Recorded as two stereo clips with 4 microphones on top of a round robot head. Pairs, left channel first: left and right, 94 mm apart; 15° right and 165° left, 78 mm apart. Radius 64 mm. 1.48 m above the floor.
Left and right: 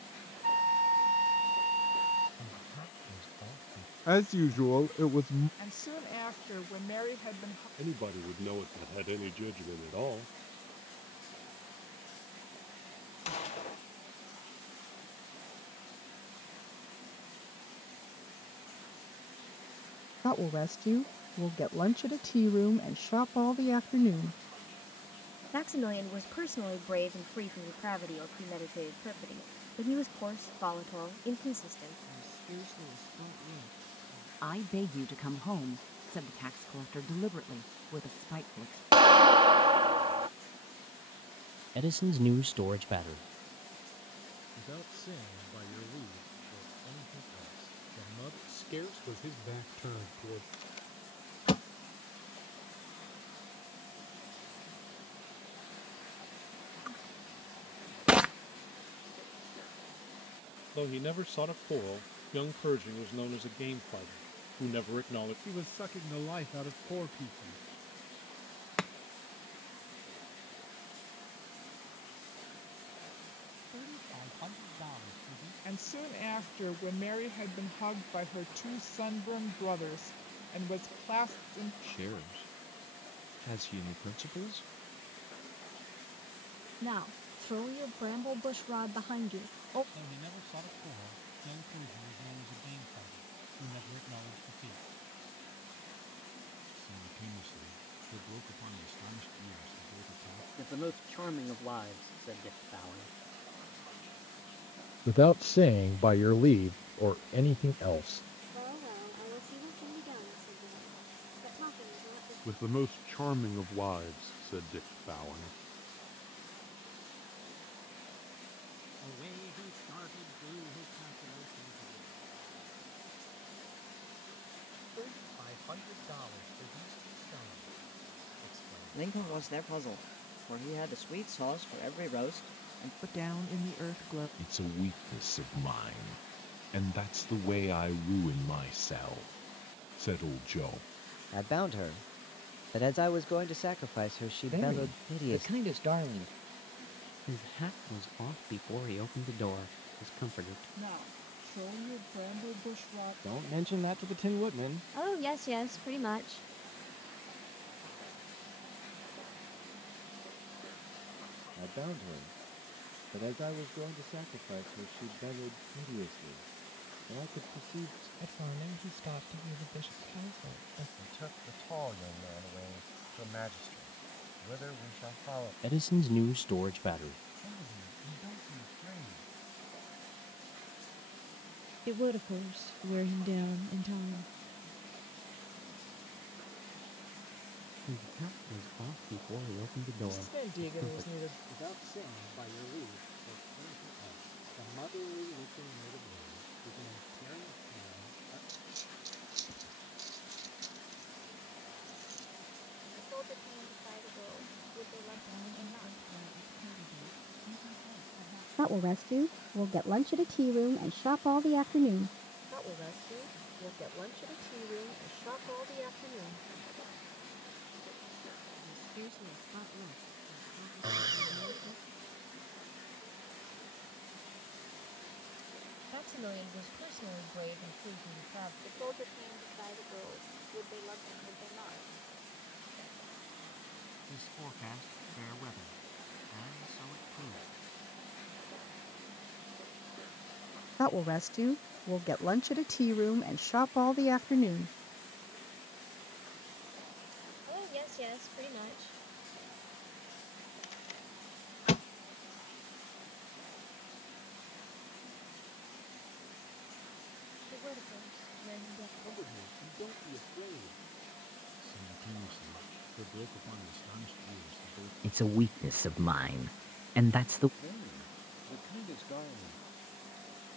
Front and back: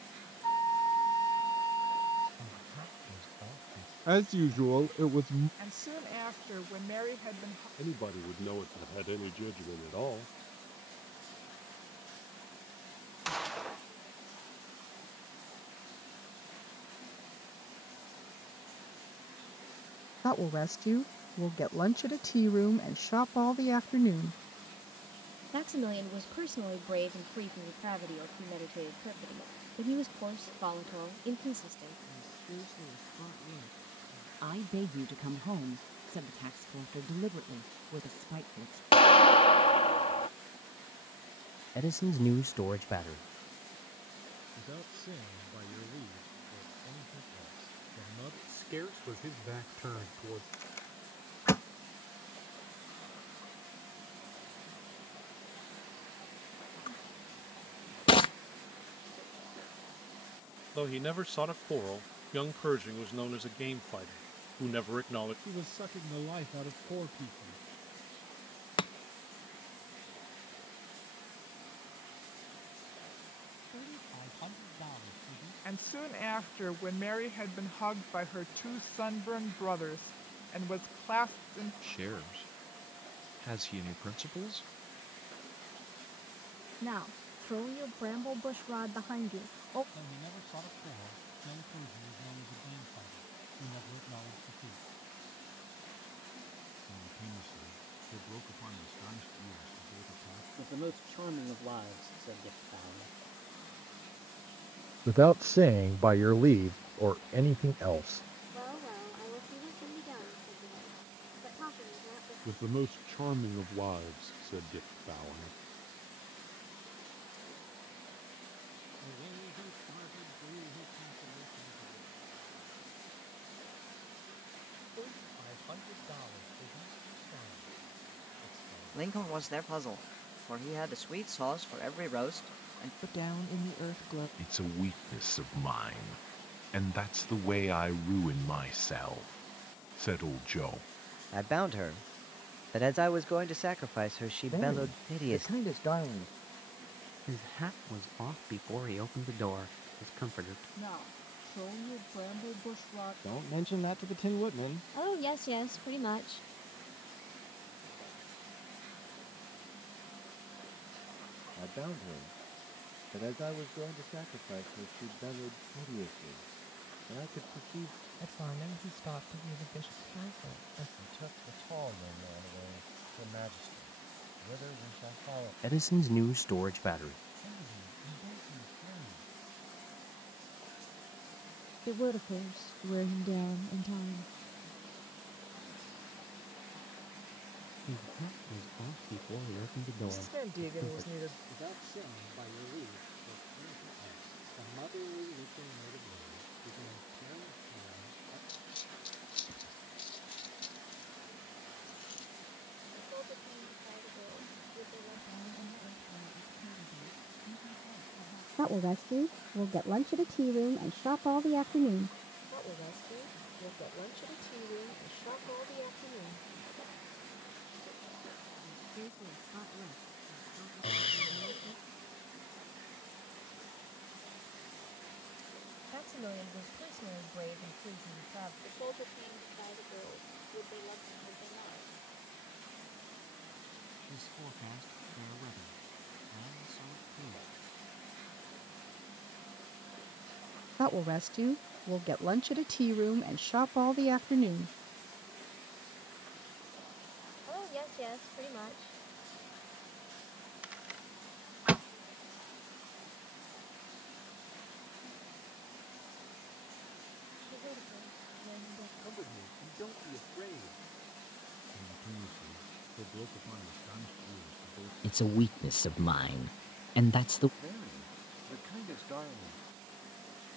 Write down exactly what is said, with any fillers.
As usual, it was... And soon after, when Mary had been... Anybody would know it that had any judgment at all. That will rest you. We'll get lunch at a tea room and shop all the afternoon. Maximilian was personally brave and free from depravity or premeditated perfidy, but he was coarse, volatile, inconsistent. I beg you to come home, said the tax collector deliberately, with a spiteful expression. Edison's new storage battery. Without saying, by your leave, or anything else, the mother... Scarce was his back turned towards... Though he never sought a quarrel, young Pershing was known as a game fighter, who never acknowledged he was sucking the life out of poor people. thirty-five hundred dollars, and soon after, when Mary had been hugged by her two sunburned brothers, and was clasped in... Shares. Has he any principles? Now, throw your bramble bush rod behind you. Oh. Though he never sought a quarrel, young Pershing was known as a game fighter, who never acknowledged defeat. Simultaneously, there broke upon the astonished ears the bolder path. With the most charming of lives, said Dick Fowler. Without saying, by your leave, or anything else. Well, well, I will see what can be done, said the head. But talking is not the... With the most charming of wives, said Dick bowing. Away he started through his calculations again. Thirty-five hundred dollars for these two sons, exclaimed Lincoln was their puzzle, for he had a sweet sauce for every roast, and put down in the earth glow. It's a weakness of mine, and that's the way I ruin myself, said old Joe. I bound her, but as I was going to sacrifice her, she oh, bellowed piteously. The kindest darling. His hat was off before he opened the door. His comforter. Now, throw your bramble bush rod. Don't mention that to the Tin Woodman. Oh, yes, yes, pretty much. I bound her, but as I was going to sacrifice her, she bellowed piteously, and I could perceive... At Farming, he stopped to hear the bishop's counsel, and, and took the tall young man away to a magistrate, whither we shall follow. Edison's new storage battery. Daddy, and don't be afraid. It would, of course, wear him down in time. His hat was off before he opened the door. Missus Van Degen was neither... Without saying, by your leave, or anything else, the motherly-looking native woman began tearing ham... The soldier came to try the gold. Would they lump down in the earth glow at the cradle gate? Even heads had not... That will rest you. We'll get lunch at a tea room and shop all the afternoon. That will rest you. We'll get lunch at a tea room and shop all the afternoon. There was scarcely a spot left in the complicated Maximilian was personally brave and free from depravity. The soldier came to try the gold. Would they love him? Would they not? This forecast fair weather, and so it proved. That will rest you. We'll get lunch at a tea room and shop all the afternoon. Oh, yes, yes, pretty much. It would, of course, wear him down. Come with me, and don't be afraid. Simultaneously, there broke upon the astonished ears the bold... It's a weakness of mine, and that's the... Very, the kindest darling.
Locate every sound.
0.4 s a flute: 75° right
2.4 s a man speaking: 130° left
4.1 s a man speaking: 145° left
5.6 s a woman speaking: 135° left
7.8 s a man speaking: 55° right
13.2 s a gunshot: 75° left
20.2 s a woman speaking: 30° left
25.5 s a woman speaking: 155° left
32.1 s a woman speaking: 70° right
34.4 s a woman speaking: 165° left
38.9 s a clap: 40° right
41.8 s a man speaking: 70° right
44.6 s a man speaking: 135° left
48.5 s a man speaking: 105° left
50.5 s a rattle: 40° left
56.9 s crushing: 10° right
60.8 s a man speaking: 70° left
65.5 s a man speaking: 160° left
68.8 s chopping: 5° left
73.7 s a man speaking: 40° right
75.7 s a woman speaking: 55° left
81.8 s a man speaking: 85° left
86.8 s a woman speaking: 120° right
89.9 s a man speaking: 60° right
96.8 s a man speaking: 105° right
100.6 s a man speaking: 165° left
105.1 s a man speaking: 105° left
108.5 s a woman speaking: 110° right
112.5 s a man speaking: 165° left
119.0 s a man speaking: 175° right
125.0 s a man speaking: 145° right
128.9 s a man speaking: 80° left
133.0 s a woman speaking: 10° left
134.4 s a man speaking: 60° left
141.3 s a man speaking: 90° left
144.5 s a man speaking: 75° right
147.3 s a man speaking: 105° left
150.8 s a woman speaking: 65° right
153.2 s a man speaking: 50° right
154.9 s a woman speaking: straight ahead
161.6 s a man speaking: 120° right
168.2 s a woman speaking: 100° right
171.0 s a man speaking: 170° left
175.6 s a man speaking: 40° left
177.4 s a man speaking: 175° left
181.9 s a woman speaking: 70° right
187.9 s a man speaking: 35° right
190.0 s a woman speaking: 110° left
191.5 s a man speaking: 145° left
198.5 s a dropped coin: 35° right
203.0 s a woman speaking: 175° left
205.2 s a woman speaking: 45° right
208.6 s a woman speaking: 135° right
212.5 s a woman speaking: 10° right
218.6 s a woman speaking: 120° right
220.8 s sawing: 30° right
225.9 s a woman speaking: 130° right
228.6 s a woman speaking: 15° right
234.1 s a man speaking: 165° left
240.8 s a woman speaking: 145° left
247.4 s a woman speaking: 95° right
250.6 s a rattle: 95° left
257.5 s a woman speaking: 175° right
259.0 s a man speaking: 40° left
261.6 s a man speaking: 120° right
265.0 s a man speaking: 15° right
267.6 s a man speaking: 100° left